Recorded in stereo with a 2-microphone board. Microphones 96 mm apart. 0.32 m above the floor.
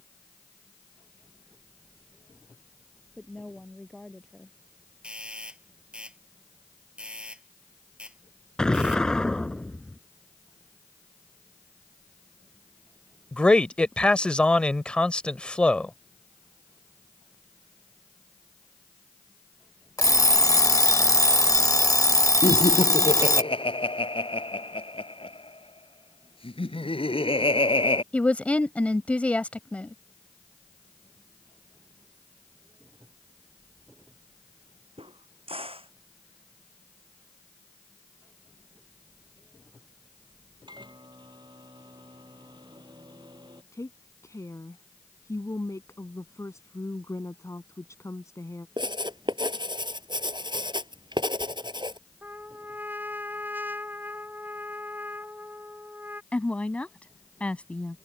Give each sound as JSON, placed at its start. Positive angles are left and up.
{"t": 3.2, "sound": "a woman speaking", "side_deg": 5}
{"t": 5.0, "sound": "a doorbell", "side_deg": -10}
{"t": 8.6, "sound": "an explosion", "side_deg": 5}
{"t": 13.3, "sound": "a man speaking", "side_deg": 10}
{"t": 20.0, "sound": "an alarm clock", "side_deg": 35}
{"t": 22.4, "sound": "laughter", "side_deg": 70}
{"t": 28.1, "sound": "a woman speaking", "side_deg": 15}
{"t": 35.0, "sound": "a crack", "side_deg": -80}
{"t": 40.7, "sound": "a microwave", "side_deg": -50}
{"t": 43.7, "sound": "a woman speaking", "side_deg": 35}
{"t": 48.8, "sound": "writing", "side_deg": -55}
{"t": 52.2, "sound": "a trumpet", "side_deg": -20}
{"t": 56.3, "sound": "a woman speaking", "side_deg": 15}